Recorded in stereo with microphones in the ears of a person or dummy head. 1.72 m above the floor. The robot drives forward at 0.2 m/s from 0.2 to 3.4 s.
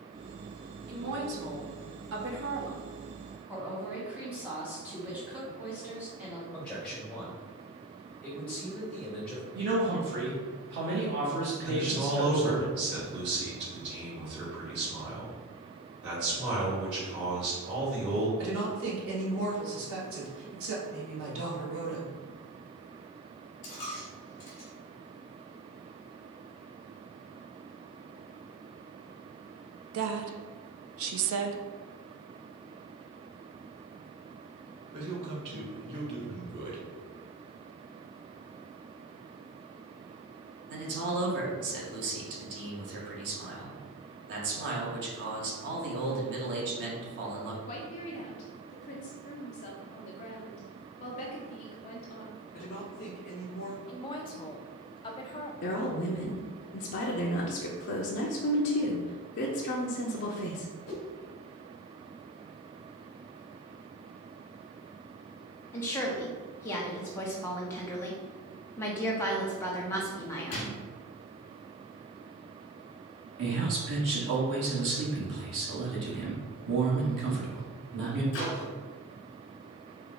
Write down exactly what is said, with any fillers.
In Moinsville, up in Harlem. Pour over a cream sauce to which cooked oysters and a... Objection one. It would seem that the image of... You know, Humphrey, how many offers patients all over, said Lucy to the dean with her pretty smile. That smile which caused all the old... I do not think any mortal suspected, except maybe my daughter Rhoda. Dad, she said. But he'll come to. You'll do him good. Then it's all over, said Lucy to the dean with her pretty smile. That smile which caused all the old and middle-aged men to fall in love. Quite wearied out, the prince threw himself on the ground, while Becafigue went on. I do not think any more. In Moinsville, up at Harlem. They're all women. In spite of their nondescript clothes, nice women too. Good, strong, sensible face. And surely, he added, his voice falling tenderly, my dear Violet's brother must be my own. A house bed should always have a sleeping place allotted to him, warm and comfortable, not near.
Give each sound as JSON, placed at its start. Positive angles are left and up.
{"t": 0.9, "sound": "a woman speaking", "side_deg": -65, "distance_m": 1.3}
{"t": 3.5, "sound": "a woman speaking", "side_deg": -10, "distance_m": 1.5}
{"t": 6.5, "sound": "a man speaking", "side_deg": 5, "distance_m": 1.5}
{"t": 9.6, "sound": "a man speaking", "side_deg": -65, "distance_m": 1.0}
{"t": 11.6, "sound": "a man speaking", "side_deg": -70, "distance_m": 1.8}
{"t": 18.4, "sound": "a woman speaking", "side_deg": -75, "distance_m": 1.7}
{"t": 23.6, "sound": "a dropped coin", "side_deg": 15, "distance_m": 1.4}
{"t": 29.9, "sound": "a woman speaking", "side_deg": -70, "distance_m": 0.6}
{"t": 34.9, "sound": "a man speaking", "side_deg": -40, "distance_m": 1.7}
{"t": 40.7, "sound": "a man speaking", "side_deg": -60, "distance_m": 1.3}
{"t": 47.7, "sound": "a woman speaking", "side_deg": 40, "distance_m": 0.9}
{"t": 52.5, "sound": "a woman speaking", "side_deg": 35, "distance_m": 0.6}
{"t": 53.9, "sound": "a woman speaking", "side_deg": 25, "distance_m": 0.6}
{"t": 55.6, "sound": "a woman speaking", "side_deg": 45, "distance_m": 0.5}
{"t": 60.9, "sound": "a whoosh", "side_deg": 40, "distance_m": 1.1}
{"t": 65.7, "sound": "a woman speaking", "side_deg": 15, "distance_m": 0.7}
{"t": 70.5, "sound": "a drawer", "side_deg": 30, "distance_m": 1.3}
{"t": 73.4, "sound": "a man speaking", "side_deg": -65, "distance_m": 1.6}
{"t": 78.3, "sound": "a microwave", "side_deg": 55, "distance_m": 1.5}